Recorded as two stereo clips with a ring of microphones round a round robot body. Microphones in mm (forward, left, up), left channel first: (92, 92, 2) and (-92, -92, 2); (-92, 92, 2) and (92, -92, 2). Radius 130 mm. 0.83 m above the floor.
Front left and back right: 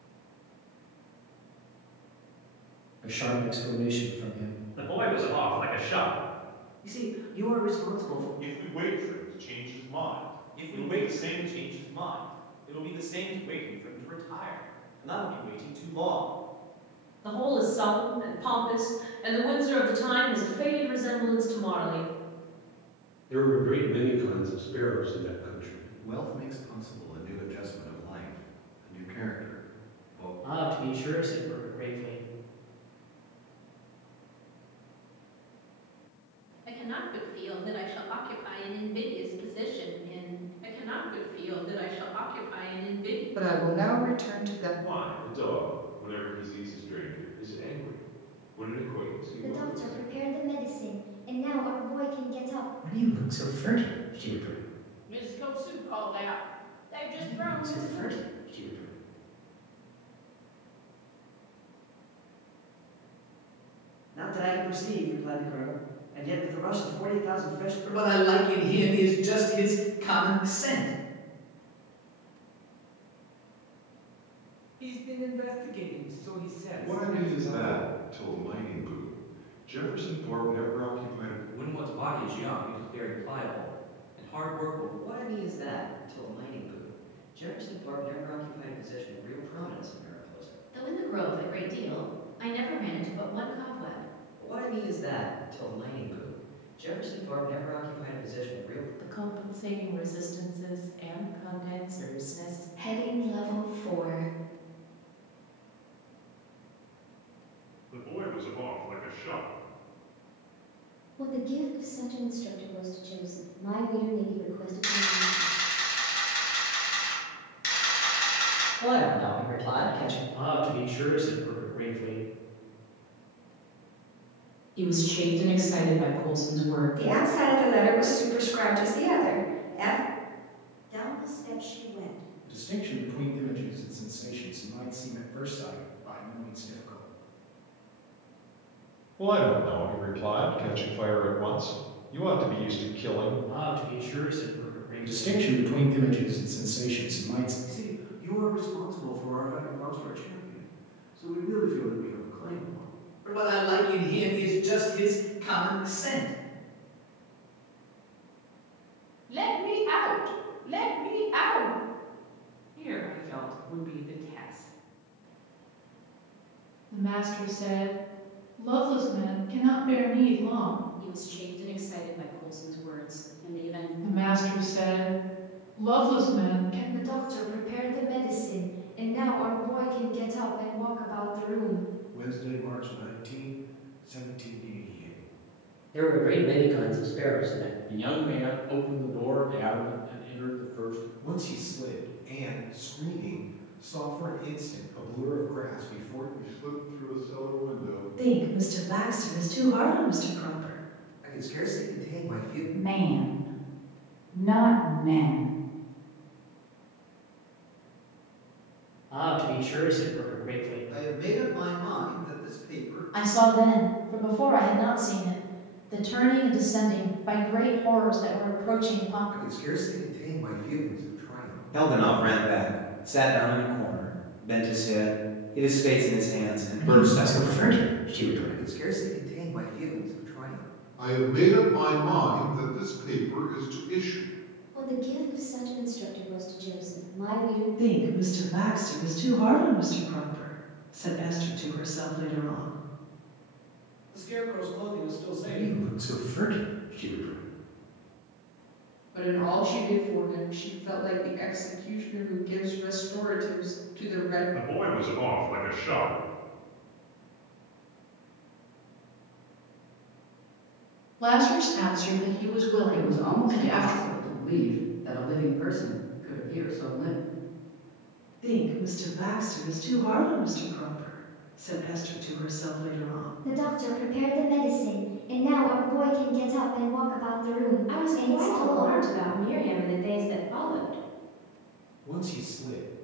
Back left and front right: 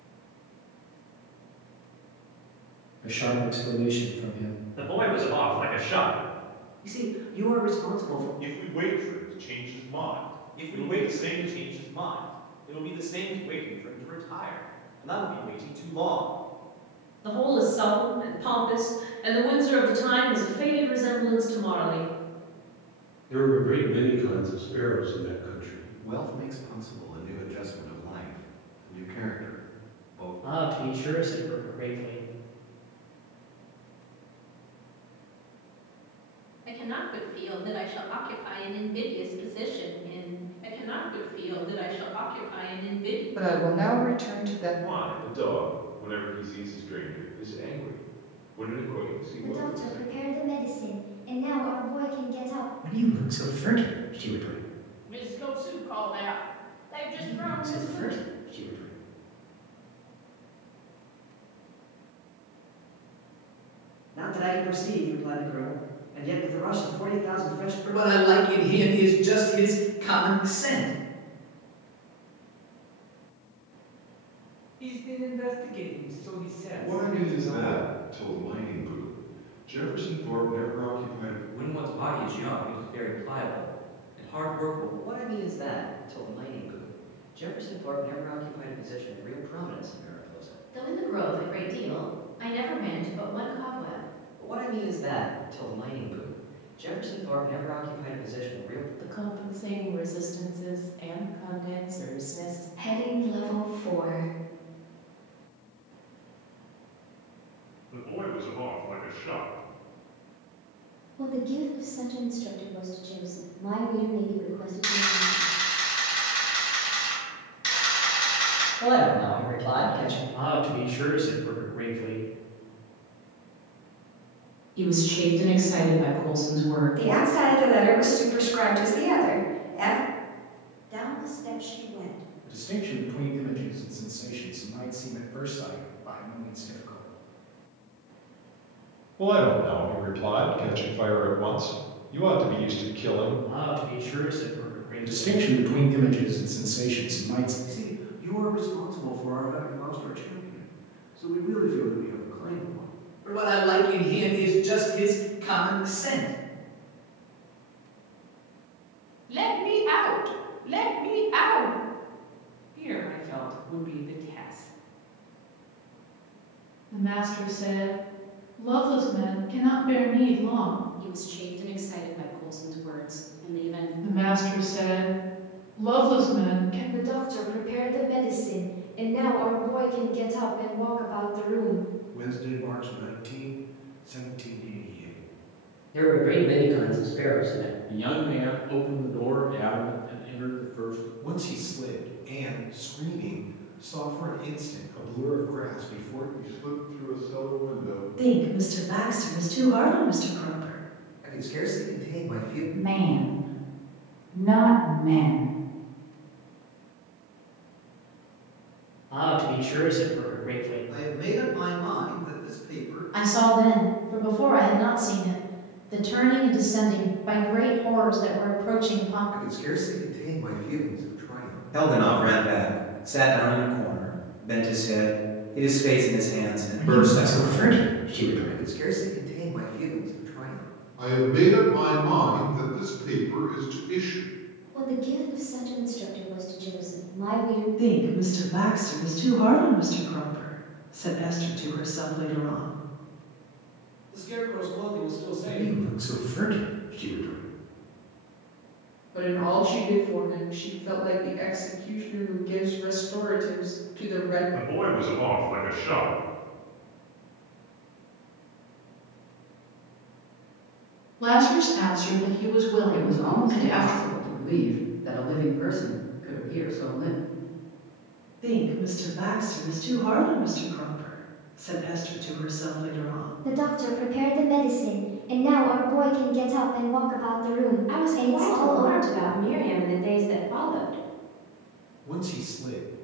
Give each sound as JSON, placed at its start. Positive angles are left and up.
{"t": 3.0, "sound": "a man speaking", "azimuth_deg": 140, "distance_m": 0.8}
{"t": 4.8, "sound": "a man speaking", "azimuth_deg": 55, "distance_m": 1.3}
{"t": 6.8, "sound": "a man speaking", "azimuth_deg": -30, "distance_m": 0.7}
{"t": 8.4, "sound": "a man speaking", "azimuth_deg": 120, "distance_m": 0.8}
{"t": 10.6, "sound": "a man speaking", "azimuth_deg": -150, "distance_m": 0.8}
{"t": 17.2, "sound": "a woman speaking", "azimuth_deg": -65, "distance_m": 0.9}
{"t": 23.3, "sound": "a man speaking", "azimuth_deg": 115, "distance_m": 0.9}
{"t": 26.0, "sound": "a man speaking", "azimuth_deg": 30, "distance_m": 0.8}
{"t": 30.4, "sound": "a man speaking", "azimuth_deg": 115, "distance_m": 1.2}
{"t": 36.6, "sound": "a woman speaking", "azimuth_deg": -10, "distance_m": 0.8}
{"t": 40.6, "sound": "a woman speaking", "azimuth_deg": -175, "distance_m": 0.7}
{"t": 43.4, "sound": "a woman speaking", "azimuth_deg": -135, "distance_m": 0.5}
{"t": 44.8, "sound": "a man speaking", "azimuth_deg": 55, "distance_m": 1.1}
{"t": 49.4, "sound": "a woman speaking", "azimuth_deg": 125, "distance_m": 0.9}
{"t": 52.8, "sound": "a man speaking", "azimuth_deg": -60, "distance_m": 0.8}
{"t": 55.1, "sound": "a woman speaking", "azimuth_deg": 65, "distance_m": 0.6}
{"t": 57.2, "sound": "a man speaking", "azimuth_deg": 20, "distance_m": 1.7}
{"t": 64.1, "sound": "a man speaking", "azimuth_deg": -110, "distance_m": 1.1}
{"t": 67.8, "sound": "a man speaking", "azimuth_deg": 100, "distance_m": 0.8}
{"t": 74.8, "sound": "a man speaking", "azimuth_deg": -140, "distance_m": 0.8}
{"t": 76.7, "sound": "a man speaking", "azimuth_deg": -90, "distance_m": 0.9}
{"t": 81.5, "sound": "a man speaking", "azimuth_deg": 100, "distance_m": 0.7}
{"t": 85.0, "sound": "a man speaking", "azimuth_deg": 55, "distance_m": 1.5}
{"t": 90.7, "sound": "a woman speaking", "azimuth_deg": 75, "distance_m": 1.5}
{"t": 94.4, "sound": "a man speaking", "azimuth_deg": 15, "distance_m": 1.3}
{"t": 99.0, "sound": "a woman speaking", "azimuth_deg": 65, "distance_m": 0.5}
{"t": 102.8, "sound": "a woman speaking", "azimuth_deg": 80, "distance_m": 0.8}
{"t": 107.9, "sound": "a man speaking", "azimuth_deg": -165, "distance_m": 1.1}
{"t": 111.2, "sound": "a woman speaking", "azimuth_deg": -5, "distance_m": 1.1}
{"t": 114.8, "sound": "a camera shutter", "azimuth_deg": 75, "distance_m": 0.6}
{"t": 118.8, "sound": "a man speaking", "azimuth_deg": 60, "distance_m": 1.5}
{"t": 120.3, "sound": "a man speaking", "azimuth_deg": 85, "distance_m": 0.5}
{"t": 124.8, "sound": "a woman speaking", "azimuth_deg": 30, "distance_m": 1.7}
{"t": 127.0, "sound": "a woman speaking", "azimuth_deg": -80, "distance_m": 0.8}
{"t": 130.9, "sound": "a woman speaking", "azimuth_deg": 35, "distance_m": 1.3}
{"t": 132.4, "sound": "a man speaking", "azimuth_deg": 65, "distance_m": 0.9}
{"t": 139.2, "sound": "a man speaking", "azimuth_deg": -35, "distance_m": 0.5}
{"t": 143.5, "sound": "a man speaking", "azimuth_deg": 0, "distance_m": 1.3}
{"t": 145.0, "sound": "a man speaking", "azimuth_deg": -75, "distance_m": 0.6}
{"t": 147.6, "sound": "a man speaking", "azimuth_deg": 35, "distance_m": 1.5}
{"t": 153.2, "sound": "a man speaking", "azimuth_deg": 80, "distance_m": 1.4}
{"t": 159.3, "sound": "a woman speaking", "azimuth_deg": -55, "distance_m": 0.6}
{"t": 162.8, "sound": "a woman speaking", "azimuth_deg": -55, "distance_m": 0.5}
{"t": 166.9, "sound": "a woman speaking", "azimuth_deg": -175, "distance_m": 0.7}
{"t": 171.0, "sound": "a woman speaking", "azimuth_deg": -10, "distance_m": 0.7}
{"t": 174.0, "sound": "a woman speaking", "azimuth_deg": 55, "distance_m": 1.2}
{"t": 176.9, "sound": "a woman speaking", "azimuth_deg": 85, "distance_m": 1.4}
{"t": 182.1, "sound": "a man speaking", "azimuth_deg": -5, "distance_m": 0.6}
{"t": 185.9, "sound": "a man speaking", "azimuth_deg": 130, "distance_m": 0.5}
{"t": 187.9, "sound": "a man speaking", "azimuth_deg": 160, "distance_m": 1.0}
{"t": 191.2, "sound": "a man speaking", "azimuth_deg": 45, "distance_m": 1.5}
{"t": 196.4, "sound": "a man speaking", "azimuth_deg": 80, "distance_m": 0.7}
{"t": 198.2, "sound": "a woman speaking", "azimuth_deg": -80, "distance_m": 0.9}
{"t": 201.2, "sound": "a man speaking", "azimuth_deg": 70, "distance_m": 1.6}
{"t": 202.7, "sound": "a woman speaking", "azimuth_deg": 10, "distance_m": 1.0}
{"t": 209.1, "sound": "a man speaking", "azimuth_deg": 90, "distance_m": 1.0}
{"t": 210.9, "sound": "a man speaking", "azimuth_deg": 75, "distance_m": 1.7}
{"t": 213.1, "sound": "a woman speaking", "azimuth_deg": 0, "distance_m": 0.8}
{"t": 219.3, "sound": "a man speaking", "azimuth_deg": 175, "distance_m": 1.3}
{"t": 221.7, "sound": "a man speaking", "azimuth_deg": 75, "distance_m": 0.7}
{"t": 226.8, "sound": "a man speaking", "azimuth_deg": 70, "distance_m": 1.5}
{"t": 228.5, "sound": "a man speaking", "azimuth_deg": -45, "distance_m": 0.6}
{"t": 231.0, "sound": "a man speaking", "azimuth_deg": 0, "distance_m": 0.7}
{"t": 234.7, "sound": "a woman speaking", "azimuth_deg": -105, "distance_m": 1.0}
{"t": 237.8, "sound": "a woman speaking", "azimuth_deg": 155, "distance_m": 1.0}
{"t": 244.1, "sound": "a man speaking", "azimuth_deg": 15, "distance_m": 1.5}
{"t": 245.5, "sound": "a man speaking", "azimuth_deg": 65, "distance_m": 0.6}
{"t": 249.1, "sound": "a woman speaking", "azimuth_deg": 90, "distance_m": 1.4}
{"t": 254.5, "sound": "a man speaking", "azimuth_deg": 5, "distance_m": 0.9}
{"t": 261.2, "sound": "a woman speaking", "azimuth_deg": 85, "distance_m": 0.9}
{"t": 262.9, "sound": "a man speaking", "azimuth_deg": 85, "distance_m": 1.4}
{"t": 268.4, "sound": "a woman speaking", "azimuth_deg": 15, "distance_m": 1.1}
{"t": 273.4, "sound": "a woman speaking", "azimuth_deg": -10, "distance_m": 1.1}
{"t": 277.9, "sound": "a woman speaking", "azimuth_deg": 20, "distance_m": 1.6}
{"t": 282.0, "sound": "a man speaking", "azimuth_deg": 40, "distance_m": 1.4}